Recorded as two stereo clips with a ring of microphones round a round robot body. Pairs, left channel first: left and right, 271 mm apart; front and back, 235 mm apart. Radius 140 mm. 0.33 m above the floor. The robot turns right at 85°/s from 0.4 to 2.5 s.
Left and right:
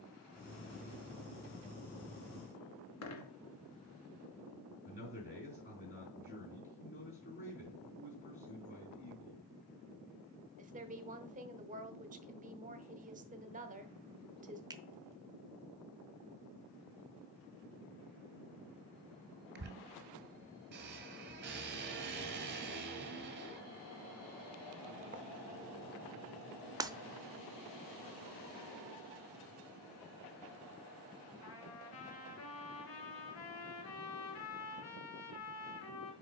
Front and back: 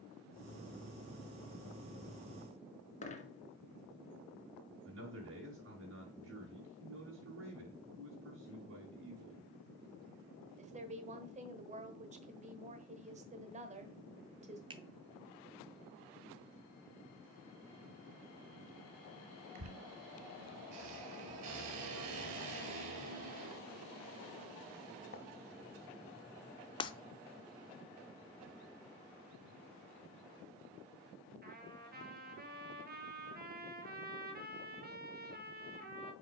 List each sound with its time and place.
3.0 s a dropped coin: 60° left, 1.7 m
4.8 s a man speaking: 145° left, 5 m
10.6 s a woman speaking: 135° right, 1.1 m
14.7 s a finger snap: 145° right, 0.9 m
19.6 s a squeak: 145° right, 1.1 m
25.1 s writing: 40° right, 0.9 m
26.8 s breaking glass: 35° right, 0.6 m
31.4 s a trumpet: 130° left, 1.7 m